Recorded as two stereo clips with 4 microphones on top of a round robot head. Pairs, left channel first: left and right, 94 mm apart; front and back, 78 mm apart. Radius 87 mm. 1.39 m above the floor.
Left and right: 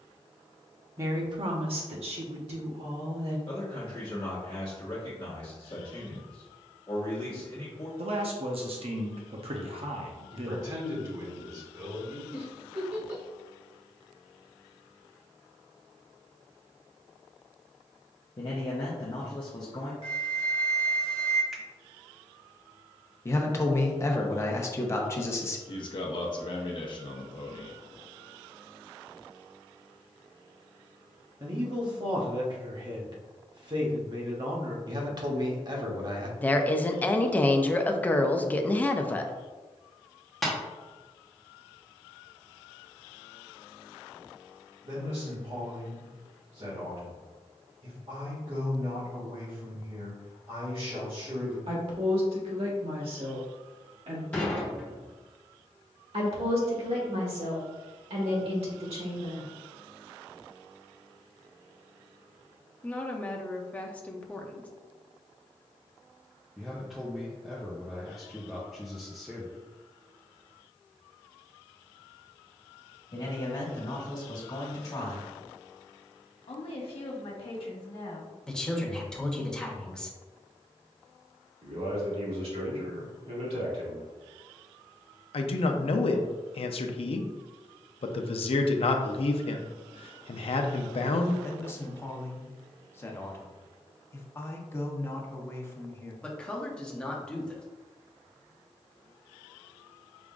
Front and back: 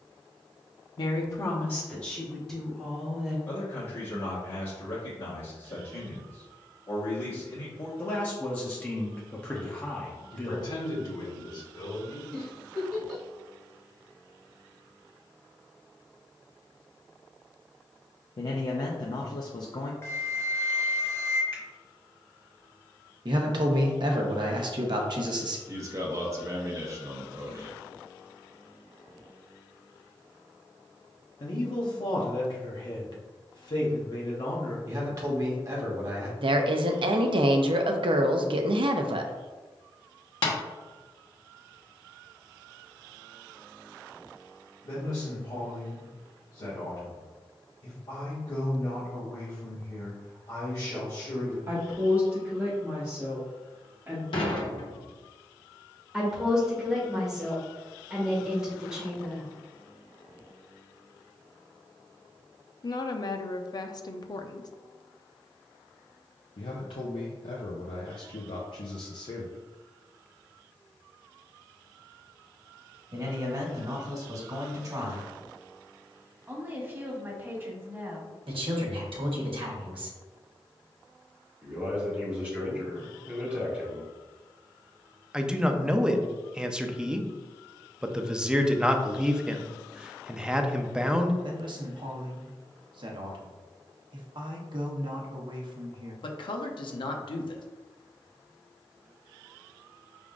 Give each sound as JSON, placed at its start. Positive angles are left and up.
{"t": 1.0, "sound": "a woman speaking", "azimuth_deg": -30, "distance_m": 0.6}
{"t": 3.5, "sound": "a man speaking", "azimuth_deg": 30, "distance_m": 1.3}
{"t": 8.0, "sound": "a man speaking", "azimuth_deg": -70, "distance_m": 0.7}
{"t": 10.3, "sound": "a man speaking", "azimuth_deg": -35, "distance_m": 1.4}
{"t": 12.3, "sound": "a giggle", "azimuth_deg": -55, "distance_m": 1.4}
{"t": 18.4, "sound": "a man speaking", "azimuth_deg": 35, "distance_m": 0.5}
{"t": 20.0, "sound": "a flute", "azimuth_deg": 55, "distance_m": 0.8}
{"t": 21.5, "sound": "a finger snap", "azimuth_deg": 180, "distance_m": 1.3}
{"t": 23.2, "sound": "a man speaking", "azimuth_deg": 150, "distance_m": 0.8}
{"t": 25.7, "sound": "a man speaking", "azimuth_deg": 130, "distance_m": 0.8}
{"t": 31.4, "sound": "a man speaking", "azimuth_deg": -40, "distance_m": 0.9}
{"t": 34.9, "sound": "a man speaking", "azimuth_deg": -135, "distance_m": 1.1}
{"t": 36.4, "sound": "a woman speaking", "azimuth_deg": 165, "distance_m": 0.5}
{"t": 40.4, "sound": "tapping", "azimuth_deg": 0, "distance_m": 1.0}
{"t": 44.8, "sound": "a man speaking", "azimuth_deg": -45, "distance_m": 2.0}
{"t": 51.7, "sound": "a woman speaking", "azimuth_deg": -115, "distance_m": 1.5}
{"t": 54.3, "sound": "dishes clattering", "azimuth_deg": 10, "distance_m": 0.9}
{"t": 56.1, "sound": "a woman speaking", "azimuth_deg": -100, "distance_m": 1.6}
{"t": 62.8, "sound": "a woman speaking", "azimuth_deg": 15, "distance_m": 0.6}
{"t": 66.6, "sound": "a man speaking", "azimuth_deg": 0, "distance_m": 0.5}
{"t": 73.1, "sound": "a man speaking", "azimuth_deg": 140, "distance_m": 1.6}
{"t": 76.5, "sound": "a woman speaking", "azimuth_deg": 115, "distance_m": 1.3}
{"t": 78.5, "sound": "a woman speaking", "azimuth_deg": 175, "distance_m": 1.1}
{"t": 81.6, "sound": "a man speaking", "azimuth_deg": -110, "distance_m": 2.0}
{"t": 85.3, "sound": "a man speaking", "azimuth_deg": 100, "distance_m": 0.6}
{"t": 91.4, "sound": "a man speaking", "azimuth_deg": 155, "distance_m": 0.9}
{"t": 96.2, "sound": "a man speaking", "azimuth_deg": 10, "distance_m": 0.7}